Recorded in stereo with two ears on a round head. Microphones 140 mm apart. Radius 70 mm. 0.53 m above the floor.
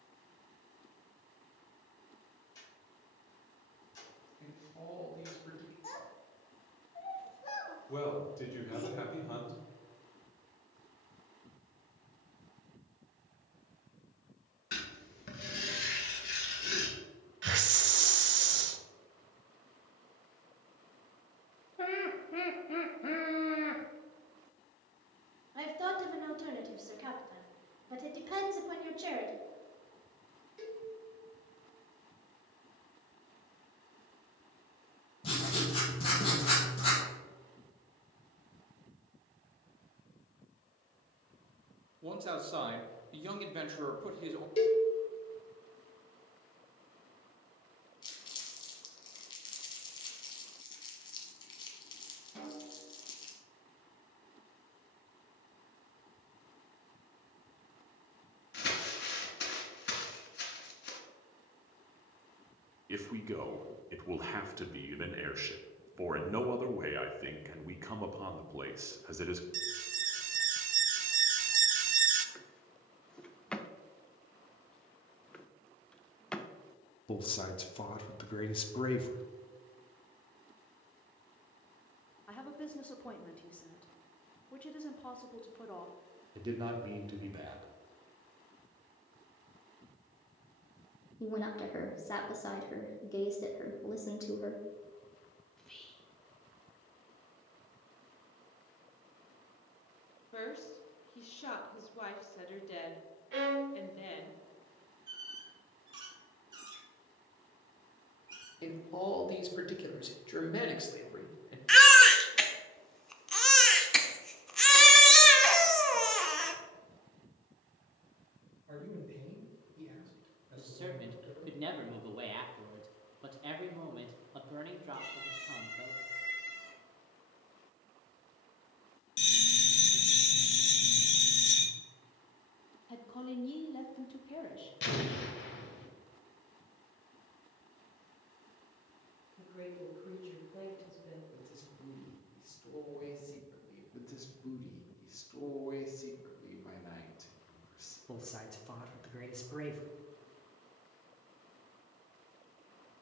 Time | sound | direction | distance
2.5 | breathing | 25° left (ahead or behind) | 2.5 m
4.4 | a man speaking | 25° left (ahead or behind) | 3.5 m
5.8 | a child speaking | 35° left (ahead or behind) | 1.2 m
7.9 | a man speaking | 20° left (ahead or behind) | 2 m
14.7 | writing | 60° left (ahead or behind) | 1.9 m
17.4 | a hiss | 85° right | 0.6 m
21.8 | laughter | 40° left (ahead or behind) | 0.8 m
25.6 | a woman speaking | 25° right (ahead or behind) | 1.5 m
30.6 | a cowbell | 5° right (ahead or behind) | 3.5 m
35.2 | writing | 35° left (ahead or behind) | 3 m
42.0 | a man speaking | 35° right (ahead or behind) | 0.9 m
44.6 | a cowbell | 35° left (ahead or behind) | 1.6 m
48.0 | crumpling | 30° left (ahead or behind) | 1.4 m
52.4 | a snare drum | 5° right (ahead or behind) | 3.5 m
58.5 | crumpling | 70° left (ahead or behind) | 1.9 m
62.9 | a man speaking | 20° right (ahead or behind) | 0.8 m
69.5 | an alarm | 50° right (ahead or behind) | 0.6 m
72.3 | a drawer | 5° left (ahead or behind) | 0.5 m
77.1 | a man speaking | 35° left (ahead or behind) | 0.7 m
82.3 | a woman speaking | 10° left (ahead or behind) | 0.9 m
86.3 | a man speaking | 30° right (ahead or behind) | 0.9 m
91.2 | a woman speaking | 20° left (ahead or behind) | 0.8 m
95.5 | whispering | 5° left (ahead or behind) | 1.4 m
100.3 | a woman speaking | 40° left (ahead or behind) | 1.1 m
103.3 | a violin | 80° right | 0.8 m
105.1 | a squeak | 25° right (ahead or behind) | 2.0 m
108.6 | a man speaking | 30° left (ahead or behind) | 1.2 m
111.7 | a baby crying | 5° left (ahead or behind) | 0.9 m
118.7 | a man speaking | 55° right (ahead or behind) | 2.5 m
120.6 | a man speaking | 30° right (ahead or behind) | 0.8 m
124.9 | a cat meowing | 25° right (ahead or behind) | 3 m
129.2 | a bell | 80° left | 1.0 m
132.9 | a woman speaking | 30° left (ahead or behind) | 1.0 m
134.8 | an explosion | 80° left | 1.2 m
139.4 | a woman speaking | 25° left (ahead or behind) | 3.5 m
141.3 | a man speaking | 55° left (ahead or behind) | 2 m
143.9 | a man speaking | 20° left (ahead or behind) | 1.2 m
148.1 | a man speaking | 5° left (ahead or behind) | 1.0 m